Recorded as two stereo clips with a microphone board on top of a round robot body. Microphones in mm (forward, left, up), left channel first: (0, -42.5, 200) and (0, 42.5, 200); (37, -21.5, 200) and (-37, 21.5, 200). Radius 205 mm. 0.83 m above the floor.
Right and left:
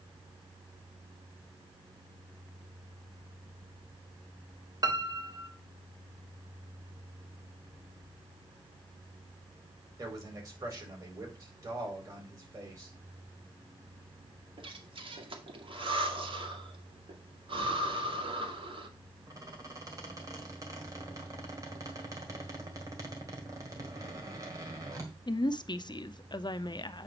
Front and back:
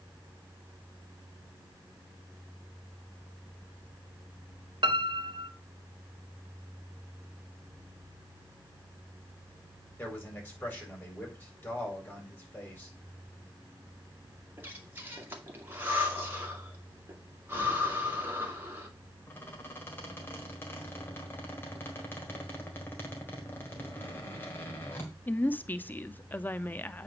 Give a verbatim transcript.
There was an expression of a whipped dog on his face. In this species, as I may add,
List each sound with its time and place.
4.8 s a piano: 130° left, 1.3 m
10.0 s a man speaking: 45° left, 4.5 m
14.6 s breathing: 85° left, 1.9 m
19.3 s a squeak: 35° left, 1.5 m
25.3 s a woman speaking: 95° right, 0.8 m